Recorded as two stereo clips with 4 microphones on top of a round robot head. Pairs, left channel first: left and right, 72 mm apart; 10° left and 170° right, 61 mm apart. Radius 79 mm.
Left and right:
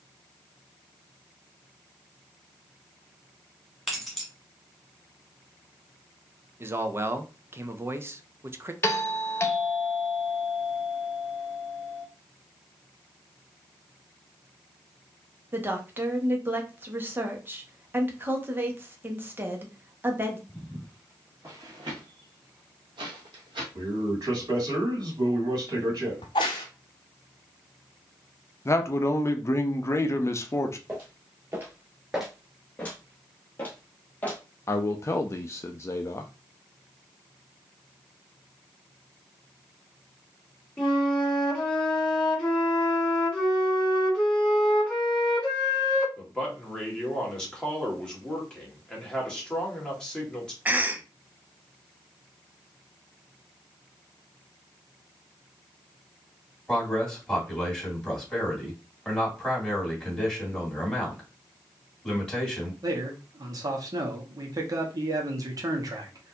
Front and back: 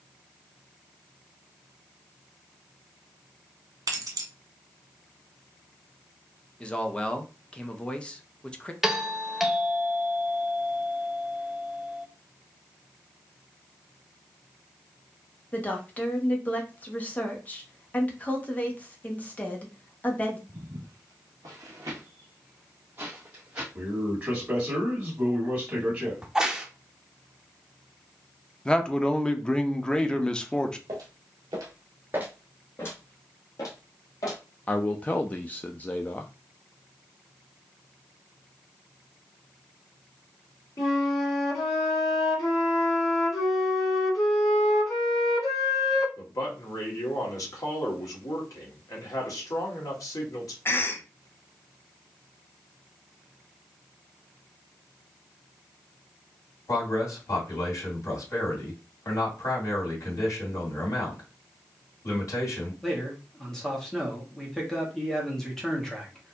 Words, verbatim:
Is all well? Came a voice which cricked. The doctor neglects research and cultivates instead a bed. We're trespassers, but we must take our chance. That would only bring greater misfortune. I will tell thee, said Zadok. The button radio on his collar was working and had a strong enough signal to... Progress, population, prosperity are not primarily conditioned on their amount. Limitation. Later, on soft snow, we picked up E. Evans' return track,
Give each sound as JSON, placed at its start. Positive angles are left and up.
{"t": 3.9, "sound": "keys jangling", "azimuth_deg": -175, "distance_m": 1.3}
{"t": 6.6, "sound": "a man speaking", "azimuth_deg": -55, "distance_m": 0.7}
{"t": 8.8, "sound": "a doorbell", "azimuth_deg": 105, "distance_m": 1.0}
{"t": 15.5, "sound": "a woman speaking", "azimuth_deg": -40, "distance_m": 1.2}
{"t": 20.5, "sound": "footsteps", "azimuth_deg": -175, "distance_m": 1.3}
{"t": 23.8, "sound": "a man speaking", "azimuth_deg": -100, "distance_m": 2.0}
{"t": 26.2, "sound": "a crack", "azimuth_deg": 110, "distance_m": 0.6}
{"t": 28.6, "sound": "a man speaking", "azimuth_deg": 80, "distance_m": 0.7}
{"t": 30.9, "sound": "footsteps", "azimuth_deg": -155, "distance_m": 1.4}
{"t": 34.7, "sound": "a man speaking", "azimuth_deg": 65, "distance_m": 0.5}
{"t": 40.8, "sound": "a flute", "azimuth_deg": 25, "distance_m": 2.0}
{"t": 46.2, "sound": "a man speaking", "azimuth_deg": 15, "distance_m": 1.9}
{"t": 50.6, "sound": "a cough", "azimuth_deg": -30, "distance_m": 0.8}
{"t": 56.7, "sound": "a man speaking", "azimuth_deg": 15, "distance_m": 2.5}
{"t": 62.8, "sound": "a man speaking", "azimuth_deg": -70, "distance_m": 1.2}